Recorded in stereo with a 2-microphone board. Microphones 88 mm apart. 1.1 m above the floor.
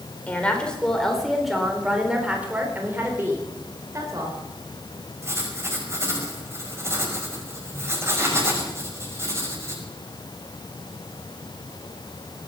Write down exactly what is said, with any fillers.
And after school, Elsie and John brought in their patchwork and we had a bee. That's all.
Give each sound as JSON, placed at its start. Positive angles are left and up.
{"t": 0.3, "sound": "a woman speaking", "side_deg": 15, "distance_m": 3.5}
{"t": 5.2, "sound": "writing", "side_deg": -30, "distance_m": 5.5}